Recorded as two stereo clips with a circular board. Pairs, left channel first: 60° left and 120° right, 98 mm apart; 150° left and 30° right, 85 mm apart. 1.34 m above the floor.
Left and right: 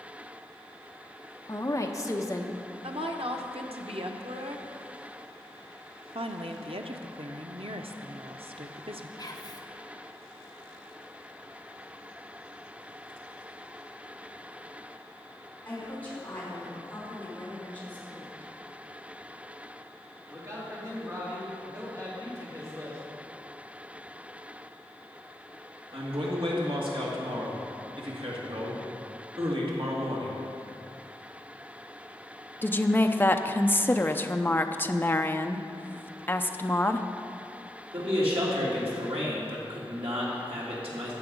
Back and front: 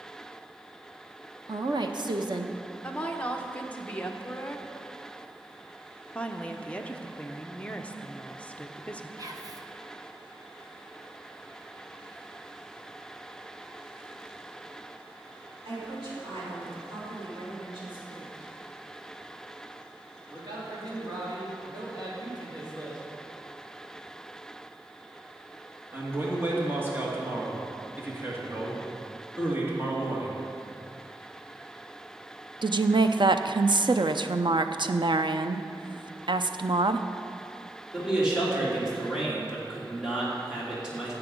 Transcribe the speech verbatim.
All right, Susan. Am I not fit to be emperor? Finally, at the edge of the clearing, nearest the mill, stood the wizard. I put your eye on the problem of religious faith. Look out for him, Robbie. He'll have you to this list. I'm going away to Moscow tomorrow, if you care to go. Early tomorrow morning. Did you make that considerate remark to Marion? Asked Maud. There'll be a shelter against the rain, but I could not have it to myself.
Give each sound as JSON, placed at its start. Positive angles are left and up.
{"t": 1.5, "sound": "a woman speaking", "azimuth_deg": 0, "distance_m": 1.0}
{"t": 2.8, "sound": "a woman speaking", "azimuth_deg": -135, "distance_m": 1.0}
{"t": 6.2, "sound": "a woman speaking", "azimuth_deg": -135, "distance_m": 0.8}
{"t": 9.2, "sound": "whispering", "azimuth_deg": 15, "distance_m": 0.9}
{"t": 15.7, "sound": "a woman speaking", "azimuth_deg": -15, "distance_m": 4.0}
{"t": 20.3, "sound": "a man speaking", "azimuth_deg": -65, "distance_m": 3.5}
{"t": 25.9, "sound": "a man speaking", "azimuth_deg": -95, "distance_m": 2.0}
{"t": 32.6, "sound": "a woman speaking", "azimuth_deg": -10, "distance_m": 0.6}
{"t": 37.9, "sound": "a man speaking", "azimuth_deg": -110, "distance_m": 3.0}